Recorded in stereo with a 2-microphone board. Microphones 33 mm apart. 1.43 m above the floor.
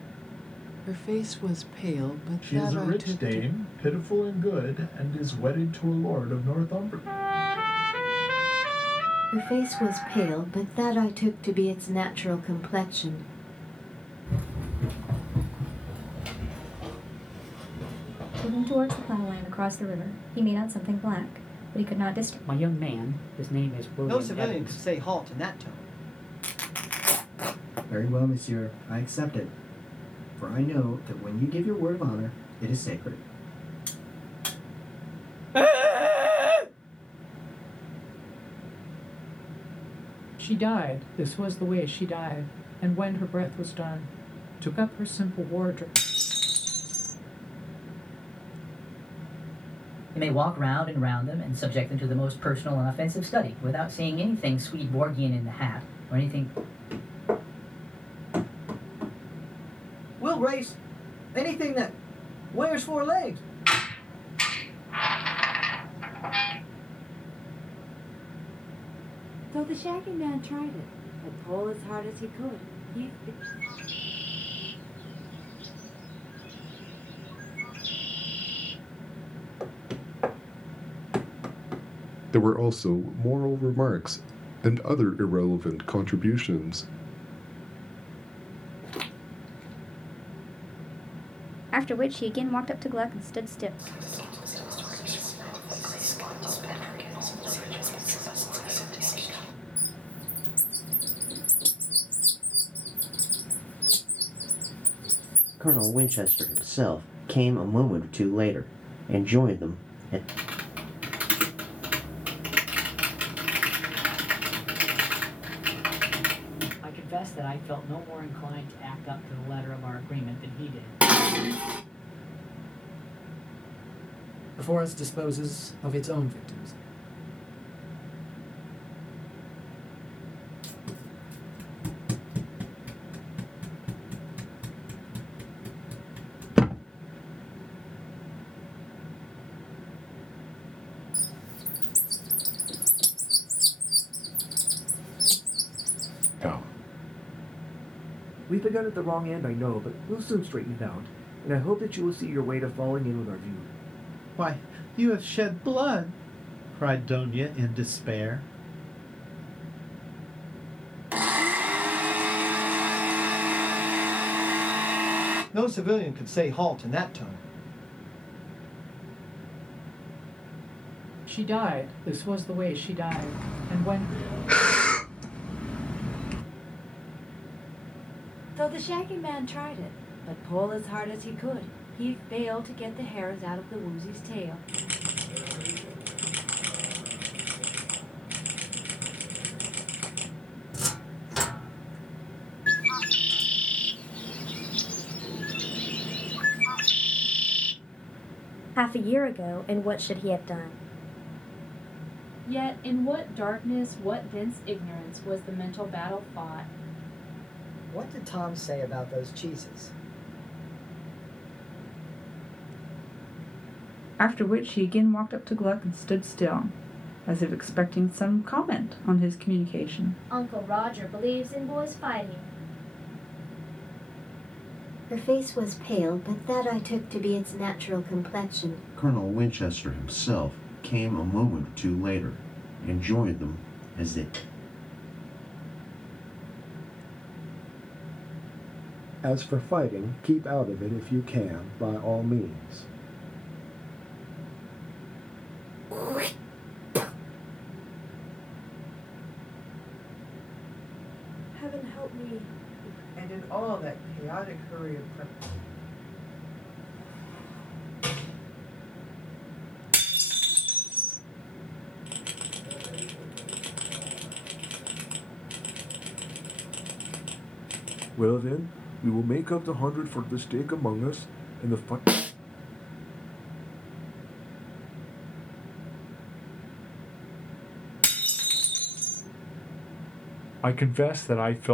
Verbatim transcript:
Her face was pale, but she is a rich dame, pitiful and good, and is wedded to a lord of Northumberland. Her face was pale, but that I took to be its natural complexion. Moving towards the plow line across the river, he made out something black, but he could not distinguish. My young man, his name is William No civilian Evans. Could say halt in that tone. Very well, monsieur. I accept it. For I know that when you give your word of honor, it is sacred. She died. This was the way she died. And when her breath was done, took up her simple wardrobe. You may walk round and round them and subject them to the most personal and offensive study without seeing anything Swedenborgian in the hat or anything. We'll race anything that wears four legs. So the Shaggy Man tried it, and pulled as hard as he could. He... There were also moral remarks and other irrelevant contributions. After which he again walked up to Gluck and stood still. Colonel Winchester himself came a moment or two later and joined them at that I felt no more inclined to act up to the letter of our agreement than he did. The forest disposes of its own victims. We've begun at the wrong end, I know, but we'll soon straighten it out, and I hope that you will see your way to falling in with our view. Why, you have shed blood, cried Donia in despair. No civilian could say halt in that tone. She died. This was the way she died. And when... So the Shaggy Man tried it, but pulled as hard as he could. He failed to get the hairs out of the Woozy's tail. Half a year ago, and what should he have done? Yet, in what darkness, what dense ignorance was the mental battle fought? What did Tom say about those cheeses? After which he again walked up to Gluck and stood still, as if expecting some comment on his communication. Uncle Roger believes in boys fighting. Her face was pale, but that I took to be its natural complexion. Colonel Winchester himself came a moment or two later and joined them as they... As for fighting, keep out of it if you can, by all means. Heaven help me. And in all that chaotic hurry of prep. Well then, we will make up the hundred for the stake among us, and the fight. I confess that I felt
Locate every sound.
0.9 s a woman speaking: centre (ahead or behind), 0.6 m
2.4 s a man speaking: 85° left, 2.5 m
7.1 s a trumpet: 25° right (ahead or behind), 1.1 m
9.3 s a woman speaking: 55° left (ahead or behind), 1.4 m
14.3 s running footsteps: 60° right (ahead or behind), 3 m; by 19.4 s 40° left (ahead or behind), 2 m
18.4 s a woman speaking: 70° right (ahead or behind), 1.2 m
22.5 s a man speaking: 45° left (ahead or behind), 1.1 m
24.1 s a man speaking: 25° left (ahead or behind), 1.2 m
26.4 s tearing paper: 55° left (ahead or behind), 1.0 m
27.9 s a man speaking: 85° left, 2 m
33.9 s a crack: 50° left (ahead or behind), 1.4 m
35.5 s a scream: 45° right (ahead or behind), 1.0 m
40.4 s a woman speaking: 65° left (ahead or behind), 1.1 m
46.0 s dishes clattering: 20° left (ahead or behind), 0.6 m
50.1 s a man speaking: 80° left, 3 m
56.6 s knocking: 85° right, 1.8 m
60.2 s a man speaking: 85° left, 2.5 m
63.7 s a squeak: 25° left (ahead or behind), 0.6 m
69.5 s a woman speaking: 60° right (ahead or behind), 2 m
73.4 s a bird: 65° left (ahead or behind), 2.5 m
79.6 s knocking: 25° right (ahead or behind), 0.8 m
82.3 s a man speaking: 10° right (ahead or behind), 0.7 m
88.8 s footsteps: 35° left (ahead or behind), 1.7 m
91.7 s a woman speaking: 15° left (ahead or behind), 0.5 m
93.8 s whispering: 50° right (ahead or behind), 1.5 m
99.8 s a bird: 70° left (ahead or behind), 2.5 m
105.6 s a man speaking: 60° right (ahead or behind), 0.6 m
110.3 s typing on a keyboard: 50° right (ahead or behind), 2 m
116.8 s a man speaking: 70° left (ahead or behind), 2.5 m
121.0 s dishes clattering: 40° right (ahead or behind), 0.7 m
124.6 s a man speaking: centre (ahead or behind), 1.5 m
130.6 s tape being pulled: 55° right (ahead or behind), 2 m
136.6 s a thud: 15° right (ahead or behind), 0.7 m
141.1 s a bird: 10° left (ahead or behind), 1.8 m
146.4 s a man speaking: 35° right (ahead or behind), 0.6 m
148.5 s a man speaking: 55° right (ahead or behind), 0.8 m
154.4 s a man speaking: 50° right (ahead or behind), 0.7 m
161.1 s a blender: 60° right (ahead or behind), 1.3 m
165.5 s a man speaking: 30° left (ahead or behind), 1.6 m
171.3 s a woman speaking: 70° right (ahead or behind), 1.6 m
173.1 s breathing: 40° left (ahead or behind), 0.7 m
178.6 s a woman speaking: 55° left (ahead or behind), 1.9 m
184.7 s a bell: 65° right (ahead or behind), 3 m
190.7 s a cupboard door: centre (ahead or behind), 1.5 m
192.7 s a bird: 40° left (ahead or behind), 0.5 m
198.8 s a woman speaking: 75° left (ahead or behind), 0.9 m
202.5 s a woman speaking: 60° left (ahead or behind), 2 m
207.9 s a man speaking: 30° left (ahead or behind), 1.5 m
214.2 s a woman speaking: 50° left (ahead or behind), 1.1 m
220.3 s a woman speaking: 85° right, 2.5 m
225.1 s a woman speaking: 80° left, 1.9 m
229.0 s a man speaking: 75° left (ahead or behind), 3 m
234.3 s a piano: 70° left (ahead or behind), 1.9 m
239.2 s a man speaking: 55° right (ahead or behind), 0.6 m
245.9 s throat clearing: 70° right (ahead or behind), 0.9 m
251.6 s a woman speaking: 65° left (ahead or behind), 1.8 m
253.2 s a woman speaking: 75° left (ahead or behind), 3 m
255.4 s a rattle: 70° left (ahead or behind), 2.5 m
259.9 s dishes clattering: 80° right, 2.5 m
262.1 s a bell: 40° right (ahead or behind), 1.4 m
268.2 s a man speaking: 65° left (ahead or behind), 0.7 m
272.1 s a snare drum: 45° right (ahead or behind), 0.5 m
278.0 s dishes clattering: 55° left (ahead or behind), 1.0 m
280.6 s a man speaking: 70° left (ahead or behind), 0.7 m